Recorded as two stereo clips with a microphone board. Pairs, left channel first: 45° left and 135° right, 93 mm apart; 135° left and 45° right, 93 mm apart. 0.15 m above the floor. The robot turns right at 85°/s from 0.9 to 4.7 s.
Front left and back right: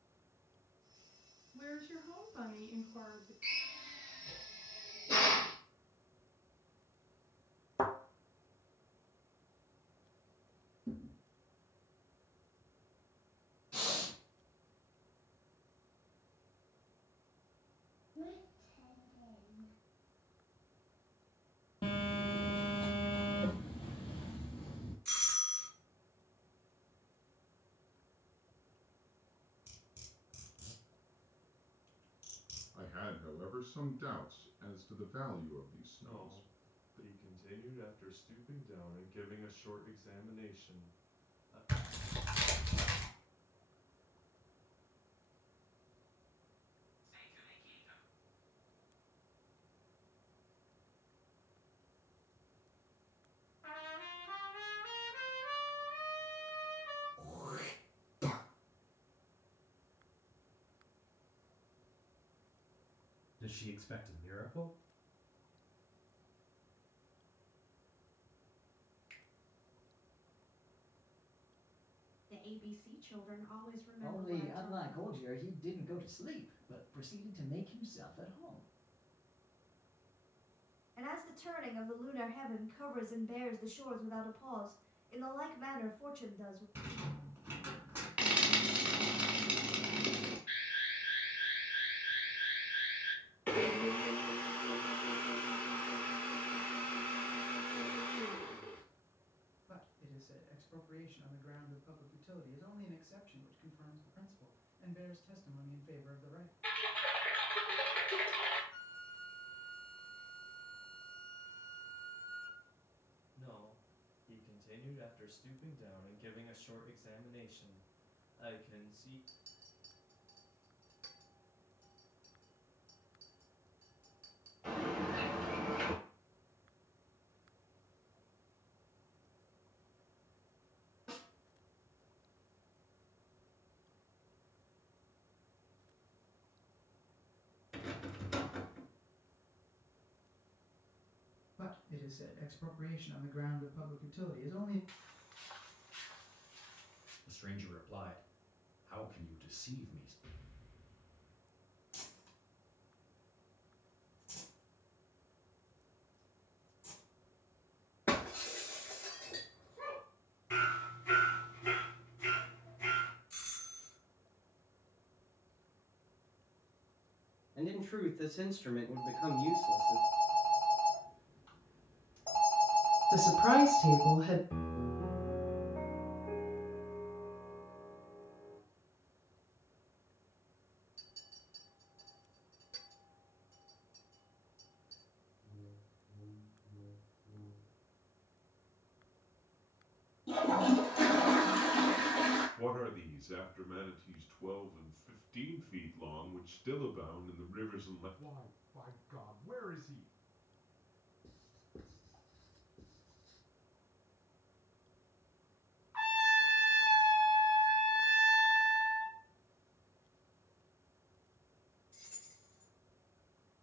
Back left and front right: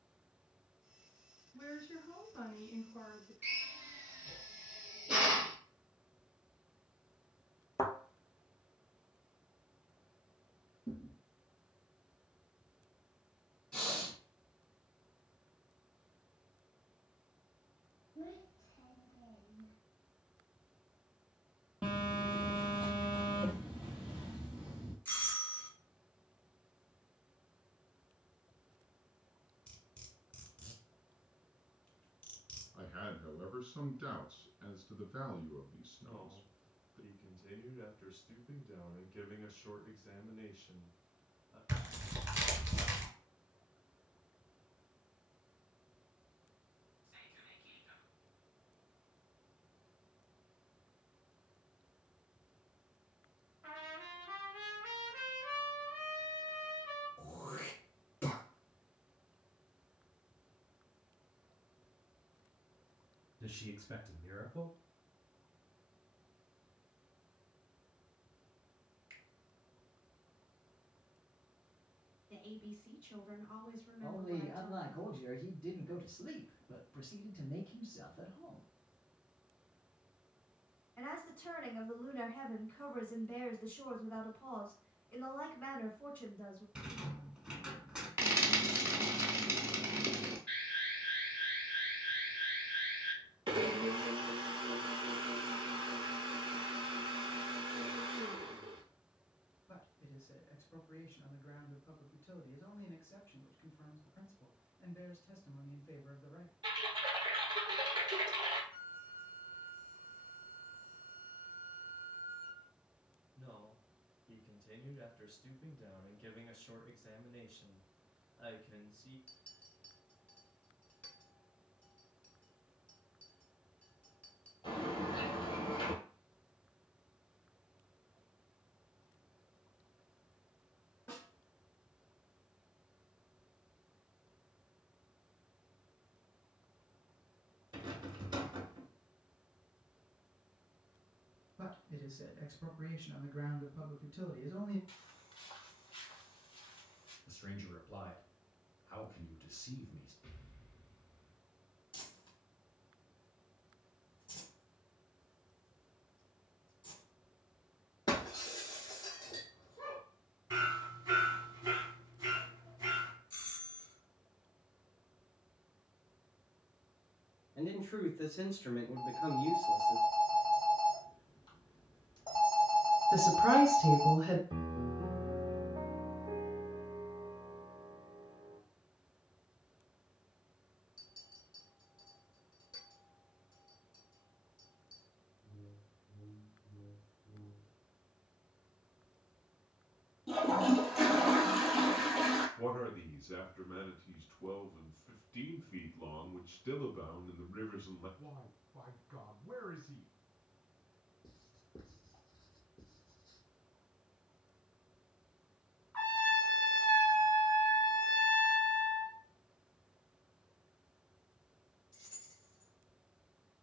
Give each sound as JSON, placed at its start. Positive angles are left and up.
{"t": 1.5, "sound": "a woman speaking", "azimuth_deg": 95, "distance_m": 1.8}
{"t": 3.4, "sound": "a drill", "azimuth_deg": -80, "distance_m": 1.4}
{"t": 7.8, "sound": "a thud", "azimuth_deg": 85, "distance_m": 0.7}
{"t": 10.9, "sound": "a thud", "azimuth_deg": 130, "distance_m": 1.6}
{"t": 13.7, "sound": "breathing", "azimuth_deg": 75, "distance_m": 1.5}
{"t": 18.1, "sound": "a child speaking", "azimuth_deg": 85, "distance_m": 1.7}
{"t": 21.8, "sound": "a phone buzzing", "azimuth_deg": 35, "distance_m": 0.8}
{"t": 25.1, "sound": "a doorbell", "azimuth_deg": 110, "distance_m": 1.8}
{"t": 29.7, "sound": "cutlery clinking", "azimuth_deg": -160, "distance_m": 0.8}
{"t": 32.7, "sound": "a man speaking", "azimuth_deg": -100, "distance_m": 1.3}
{"t": 36.0, "sound": "a man speaking", "azimuth_deg": 5, "distance_m": 1.2}
{"t": 41.7, "sound": "tearing paper", "azimuth_deg": -85, "distance_m": 1.1}
{"t": 47.0, "sound": "whispering", "azimuth_deg": -90, "distance_m": 1.7}
{"t": 53.6, "sound": "a trumpet", "azimuth_deg": 5, "distance_m": 1.5}
{"t": 57.2, "sound": "throat clearing", "azimuth_deg": 80, "distance_m": 1.5}
{"t": 63.4, "sound": "a man speaking", "azimuth_deg": 0, "distance_m": 1.4}
{"t": 69.1, "sound": "a finger snap", "azimuth_deg": -40, "distance_m": 1.3}
{"t": 72.3, "sound": "a woman speaking", "azimuth_deg": 10, "distance_m": 1.6}
{"t": 74.0, "sound": "a man speaking", "azimuth_deg": 75, "distance_m": 1.4}
{"t": 81.0, "sound": "a woman speaking", "azimuth_deg": 100, "distance_m": 1.0}
{"t": 86.8, "sound": "a rattle", "azimuth_deg": -115, "distance_m": 0.8}
{"t": 88.2, "sound": "frying", "azimuth_deg": -70, "distance_m": 0.7}
{"t": 90.5, "sound": "an alarm", "azimuth_deg": 85, "distance_m": 1.4}
{"t": 93.5, "sound": "a blender", "azimuth_deg": -25, "distance_m": 0.6}
{"t": 99.7, "sound": "a man speaking", "azimuth_deg": 95, "distance_m": 1.4}
{"t": 106.6, "sound": "typing on a keyboard", "azimuth_deg": -25, "distance_m": 0.7}
{"t": 108.7, "sound": "a flute", "azimuth_deg": 20, "distance_m": 0.8}
{"t": 113.4, "sound": "a man speaking", "azimuth_deg": 55, "distance_m": 1.6}
{"t": 119.3, "sound": "a clink", "azimuth_deg": -165, "distance_m": 0.9}
{"t": 124.6, "sound": "a bird", "azimuth_deg": 135, "distance_m": 1.1}
{"t": 131.1, "sound": "a snare drum", "azimuth_deg": 120, "distance_m": 1.1}
{"t": 137.7, "sound": "a rattle", "azimuth_deg": -45, "distance_m": 0.7}
{"t": 141.6, "sound": "a man speaking", "azimuth_deg": 0, "distance_m": 1.7}
{"t": 144.9, "sound": "footsteps", "azimuth_deg": 140, "distance_m": 0.7}
{"t": 147.3, "sound": "a man speaking", "azimuth_deg": 100, "distance_m": 1.4}
{"t": 150.2, "sound": "an explosion", "azimuth_deg": 95, "distance_m": 1.3}
{"t": 151.9, "sound": "crumpling", "azimuth_deg": 110, "distance_m": 1.2}
{"t": 158.1, "sound": "breaking glass", "azimuth_deg": 110, "distance_m": 0.8}
{"t": 160.5, "sound": "hammering", "azimuth_deg": -5, "distance_m": 1.3}
{"t": 163.3, "sound": "a doorbell", "azimuth_deg": 115, "distance_m": 1.9}
{"t": 167.6, "sound": "a man speaking", "azimuth_deg": 90, "distance_m": 1.6}
{"t": 169.0, "sound": "a phone ringing", "azimuth_deg": 115, "distance_m": 1.9}
{"t": 173.1, "sound": "a woman speaking", "azimuth_deg": -40, "distance_m": 1.3}
{"t": 174.5, "sound": "a piano", "azimuth_deg": -15, "distance_m": 0.7}
{"t": 181.0, "sound": "a clink", "azimuth_deg": 100, "distance_m": 2.0}
{"t": 185.4, "sound": "a whoosh", "azimuth_deg": 45, "distance_m": 1.2}
{"t": 190.3, "sound": "a toilet flushing", "azimuth_deg": 40, "distance_m": 0.7}
{"t": 192.6, "sound": "a man speaking", "azimuth_deg": 125, "distance_m": 1.4}
{"t": 198.2, "sound": "a man speaking", "azimuth_deg": -95, "distance_m": 1.2}
{"t": 201.2, "sound": "writing", "azimuth_deg": 110, "distance_m": 1.0}
{"t": 205.9, "sound": "a trumpet", "azimuth_deg": 180, "distance_m": 1.4}
{"t": 211.9, "sound": "keys jangling", "azimuth_deg": 110, "distance_m": 1.8}